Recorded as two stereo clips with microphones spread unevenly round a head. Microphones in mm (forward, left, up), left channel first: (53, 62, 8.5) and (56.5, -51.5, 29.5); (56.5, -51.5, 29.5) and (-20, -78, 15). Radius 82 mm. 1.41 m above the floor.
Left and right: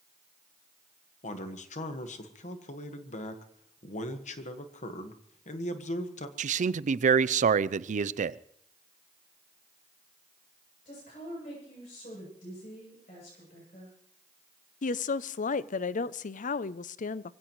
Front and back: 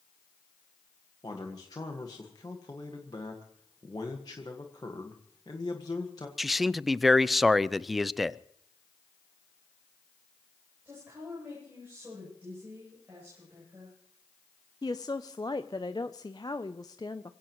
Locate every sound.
1.2 s a man speaking: 85° left, 1.5 m
6.4 s a man speaking: 75° right, 0.5 m
10.8 s a woman speaking: 125° left, 8.5 m
14.8 s a woman speaking: 85° left, 0.5 m